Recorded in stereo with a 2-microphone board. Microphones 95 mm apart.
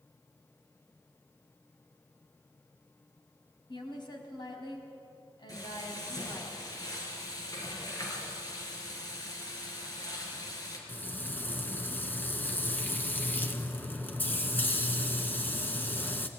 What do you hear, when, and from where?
3.7 s a woman speaking: 50° left (ahead or behind), 4 m
5.5 s frying: 35° left (ahead or behind), 4.5 m
10.9 s frying: 20° left (ahead or behind), 1.4 m